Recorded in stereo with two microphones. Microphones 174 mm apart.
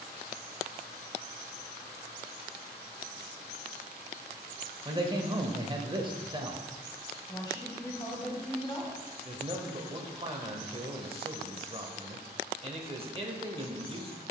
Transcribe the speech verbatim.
When they came home, they had this to tell. Why shouldn't you recall a better dream at all? There's nothing but one cloud iron tail and a silver that's dropped in it. And if there's anything in you,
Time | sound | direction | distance
4.8 | a man speaking | 30° right (ahead or behind) | 0.9 m
7.3 | a woman speaking | 25° left (ahead or behind) | 1.9 m
9.2 | a man speaking | 35° right (ahead or behind) | 1.0 m